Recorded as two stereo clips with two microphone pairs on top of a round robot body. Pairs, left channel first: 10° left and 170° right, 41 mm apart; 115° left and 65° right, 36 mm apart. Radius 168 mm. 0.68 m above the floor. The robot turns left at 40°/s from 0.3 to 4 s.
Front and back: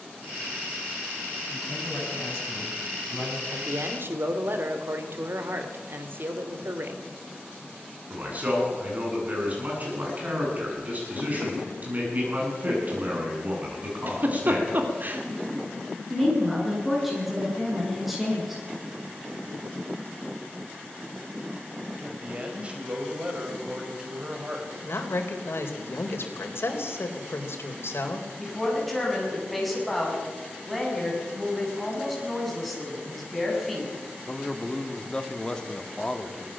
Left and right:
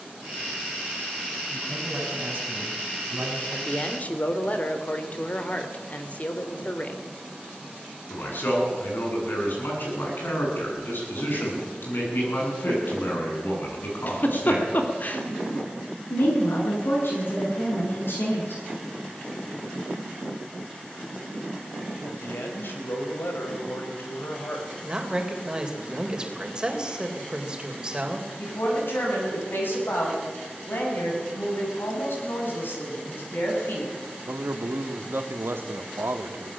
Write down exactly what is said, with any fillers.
At the end, she wrote a letter according to her heart and sealed it with the ring. For myself, I know that there is much in my character and disposition to make me unfit to marry a woman of the common stamp. Meanwhile, the fortunes of the family had changed. At the end, she wrote a letter according to her heart. Not recognize the youngest princess, said the prince to himself. Before the German could face about, Lanyard, moving almost noiselessly with his bare feet. Governor Balloon was nothing less than a father to me.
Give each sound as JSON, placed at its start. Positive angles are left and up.
{"t": 1.5, "sound": "a man speaking", "azimuth_deg": -20, "distance_m": 6.0}
{"t": 3.5, "sound": "a man speaking", "azimuth_deg": 180, "distance_m": 2.5}
{"t": 8.1, "sound": "a man speaking", "azimuth_deg": 140, "distance_m": 10.0}
{"t": 14.1, "sound": "a giggle", "azimuth_deg": 150, "distance_m": 3.0}
{"t": 16.1, "sound": "a woman speaking", "azimuth_deg": 105, "distance_m": 9.5}
{"t": 22.0, "sound": "a man speaking", "azimuth_deg": 130, "distance_m": 5.0}
{"t": 24.8, "sound": "a woman speaking", "azimuth_deg": 5, "distance_m": 3.5}
{"t": 28.4, "sound": "a woman speaking", "azimuth_deg": 100, "distance_m": 8.0}
{"t": 34.3, "sound": "a man speaking", "azimuth_deg": -60, "distance_m": 2.0}